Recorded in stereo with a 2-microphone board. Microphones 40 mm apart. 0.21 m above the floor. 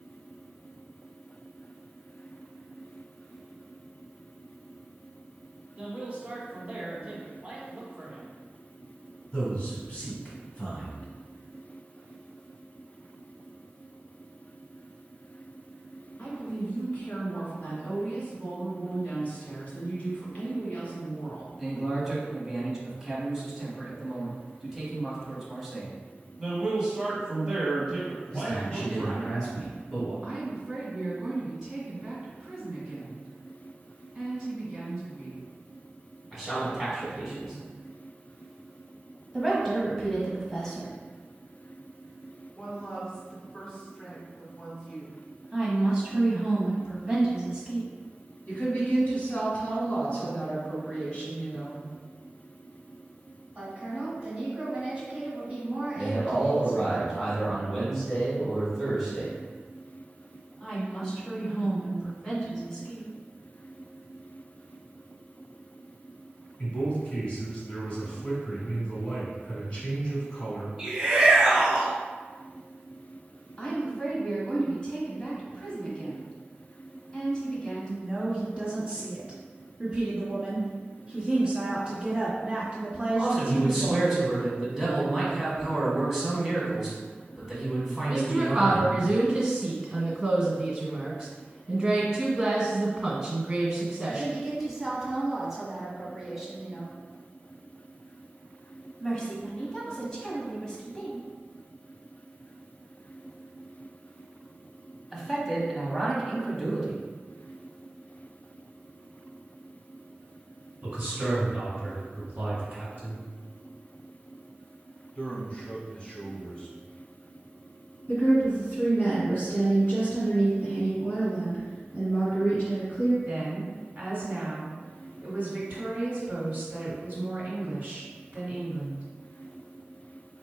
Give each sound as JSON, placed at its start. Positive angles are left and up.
{"t": 5.8, "sound": "a man speaking", "side_deg": -40, "distance_m": 1.3}
{"t": 9.3, "sound": "a man speaking", "side_deg": 30, "distance_m": 1.9}
{"t": 16.2, "sound": "a woman speaking", "side_deg": 35, "distance_m": 1.6}
{"t": 21.6, "sound": "a man speaking", "side_deg": -10, "distance_m": 1.1}
{"t": 26.4, "sound": "a man speaking", "side_deg": -15, "distance_m": 1.1}
{"t": 28.3, "sound": "a man speaking", "side_deg": 20, "distance_m": 1.5}
{"t": 30.2, "sound": "a woman speaking", "side_deg": -10, "distance_m": 1.9}
{"t": 36.3, "sound": "a man speaking", "side_deg": 0, "distance_m": 1.8}
{"t": 39.3, "sound": "a woman speaking", "side_deg": 10, "distance_m": 1.3}
{"t": 42.5, "sound": "a woman speaking", "side_deg": 15, "distance_m": 1.5}
{"t": 45.5, "sound": "a woman speaking", "side_deg": -20, "distance_m": 1.2}
{"t": 48.5, "sound": "a woman speaking", "side_deg": 30, "distance_m": 1.8}
{"t": 53.5, "sound": "a woman speaking", "side_deg": -35, "distance_m": 1.8}
{"t": 56.0, "sound": "a man speaking", "side_deg": 0, "distance_m": 1.8}
{"t": 60.6, "sound": "a woman speaking", "side_deg": 15, "distance_m": 1.9}
{"t": 66.6, "sound": "a man speaking", "side_deg": 30, "distance_m": 1.7}
{"t": 70.8, "sound": "a shout", "side_deg": -20, "distance_m": 1.2}
{"t": 73.6, "sound": "a woman speaking", "side_deg": 20, "distance_m": 1.2}
{"t": 78.0, "sound": "a woman speaking", "side_deg": -30, "distance_m": 1.5}
{"t": 83.2, "sound": "a man speaking", "side_deg": -5, "distance_m": 1.5}
{"t": 88.1, "sound": "a woman speaking", "side_deg": -20, "distance_m": 1.6}
{"t": 94.1, "sound": "a woman speaking", "side_deg": -5, "distance_m": 1.2}
{"t": 99.0, "sound": "a woman speaking", "side_deg": 20, "distance_m": 1.0}
{"t": 105.1, "sound": "a man speaking", "side_deg": 5, "distance_m": 1.0}
{"t": 110.8, "sound": "a man speaking", "side_deg": -40, "distance_m": 2.0}
{"t": 115.2, "sound": "a man speaking", "side_deg": 20, "distance_m": 1.1}
{"t": 118.1, "sound": "a woman speaking", "side_deg": 55, "distance_m": 1.8}
{"t": 123.2, "sound": "a woman speaking", "side_deg": -50, "distance_m": 1.7}